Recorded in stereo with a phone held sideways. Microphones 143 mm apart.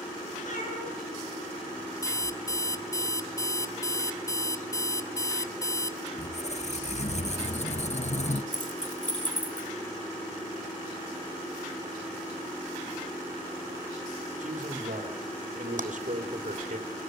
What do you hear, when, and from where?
0.4 s a cat meowing: 60° left (ahead or behind), 7.5 m
2.0 s an alarm clock: 20° left (ahead or behind), 0.7 m
6.2 s a squeak: 50° left (ahead or behind), 1.2 m
8.5 s keys jangling: 60° left (ahead or behind), 2.5 m
14.4 s a man speaking: 65° right (ahead or behind), 3.5 m
15.8 s a clap: 70° right (ahead or behind), 3.5 m